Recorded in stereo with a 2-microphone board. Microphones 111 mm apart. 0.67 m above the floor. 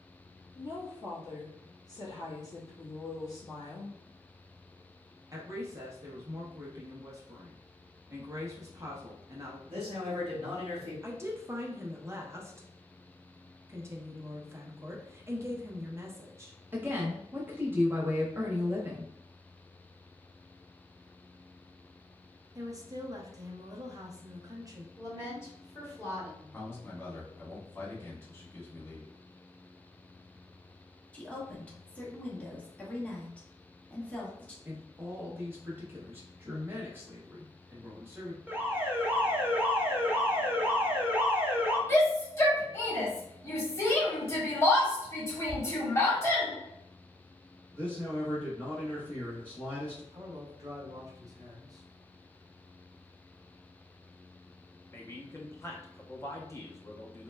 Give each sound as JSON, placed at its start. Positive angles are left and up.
{"t": 0.6, "sound": "a woman speaking", "side_deg": 35, "distance_m": 1.2}
{"t": 5.3, "sound": "a woman speaking", "side_deg": -30, "distance_m": 0.5}
{"t": 9.7, "sound": "a man speaking", "side_deg": -50, "distance_m": 0.9}
{"t": 11.0, "sound": "a woman speaking", "side_deg": -25, "distance_m": 0.5}
{"t": 16.7, "sound": "a woman speaking", "side_deg": -20, "distance_m": 0.5}
{"t": 22.6, "sound": "a woman speaking", "side_deg": -30, "distance_m": 0.5}
{"t": 25.0, "sound": "a woman speaking", "side_deg": 25, "distance_m": 1.2}
{"t": 26.5, "sound": "a man speaking", "side_deg": 20, "distance_m": 1.3}
{"t": 31.1, "sound": "a woman speaking", "side_deg": 10, "distance_m": 0.9}
{"t": 34.6, "sound": "a man speaking", "side_deg": -20, "distance_m": 0.6}
{"t": 38.5, "sound": "an alarm", "side_deg": -15, "distance_m": 0.6}
{"t": 41.9, "sound": "a shout", "side_deg": 25, "distance_m": 1.2}
{"t": 47.7, "sound": "a man speaking", "side_deg": 10, "distance_m": 0.9}
{"t": 50.1, "sound": "a man speaking", "side_deg": -35, "distance_m": 0.9}
{"t": 54.9, "sound": "a man speaking", "side_deg": 25, "distance_m": 0.5}